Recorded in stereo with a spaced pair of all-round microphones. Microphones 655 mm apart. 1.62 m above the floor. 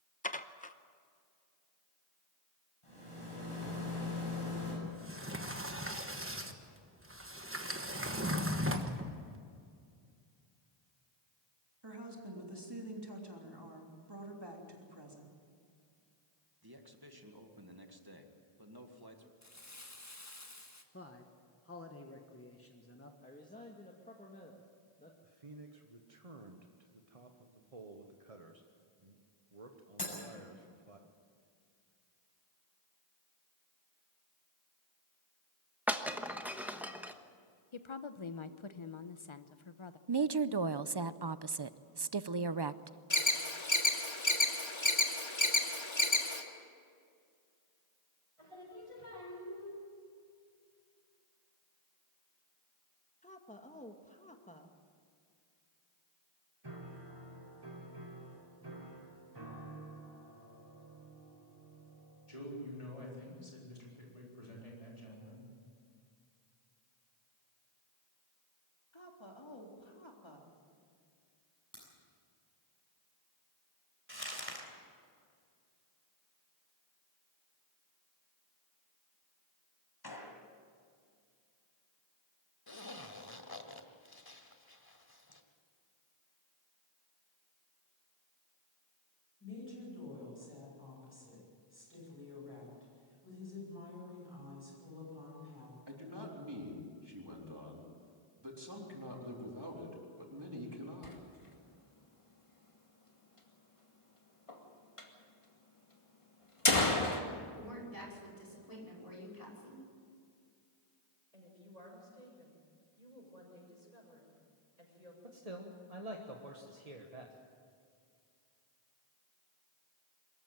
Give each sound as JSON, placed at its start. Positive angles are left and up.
{"t": 0.2, "sound": "dishes clattering", "side_deg": 10, "distance_m": 0.7}
{"t": 2.8, "sound": "a rattle", "side_deg": 50, "distance_m": 9.5}
{"t": 4.8, "sound": "a sliding door", "side_deg": -20, "distance_m": 1.3}
{"t": 11.8, "sound": "a woman speaking", "side_deg": -35, "distance_m": 3.5}
{"t": 16.6, "sound": "a man speaking", "side_deg": -35, "distance_m": 2.0}
{"t": 19.4, "sound": "crumpling", "side_deg": 25, "distance_m": 1.6}
{"t": 20.9, "sound": "a man speaking", "side_deg": 20, "distance_m": 1.4}
{"t": 23.2, "sound": "a man speaking", "side_deg": 10, "distance_m": 1.7}
{"t": 25.2, "sound": "a man speaking", "side_deg": -55, "distance_m": 1.2}
{"t": 30.0, "sound": "breaking glass", "side_deg": 35, "distance_m": 6.0}
{"t": 35.9, "sound": "breaking glass", "side_deg": -5, "distance_m": 1.1}
{"t": 37.7, "sound": "a woman speaking", "side_deg": 45, "distance_m": 0.9}
{"t": 40.1, "sound": "a woman speaking", "side_deg": -40, "distance_m": 0.6}
{"t": 43.1, "sound": "an alarm", "side_deg": 40, "distance_m": 1.9}
{"t": 48.4, "sound": "singing", "side_deg": -50, "distance_m": 5.5}
{"t": 53.2, "sound": "a woman speaking", "side_deg": 10, "distance_m": 1.7}
{"t": 56.6, "sound": "a piano", "side_deg": -40, "distance_m": 2.5}
{"t": 62.3, "sound": "a man speaking", "side_deg": 65, "distance_m": 4.0}
{"t": 68.9, "sound": "a woman speaking", "side_deg": 45, "distance_m": 3.0}
{"t": 71.7, "sound": "a crack", "side_deg": 5, "distance_m": 7.5}
{"t": 74.1, "sound": "crumpling", "side_deg": -20, "distance_m": 3.0}
{"t": 80.0, "sound": "a gunshot", "side_deg": 35, "distance_m": 2.5}
{"t": 82.7, "sound": "a zipper", "side_deg": 35, "distance_m": 1.7}
{"t": 89.4, "sound": "a woman speaking", "side_deg": 20, "distance_m": 9.5}
{"t": 95.9, "sound": "a man speaking", "side_deg": -40, "distance_m": 4.0}
{"t": 101.0, "sound": "a door slam", "side_deg": 50, "distance_m": 2.5}
{"t": 107.6, "sound": "a woman speaking", "side_deg": 60, "distance_m": 6.0}
{"t": 111.3, "sound": "a woman speaking", "side_deg": -75, "distance_m": 6.0}
{"t": 115.2, "sound": "a man speaking", "side_deg": -65, "distance_m": 1.6}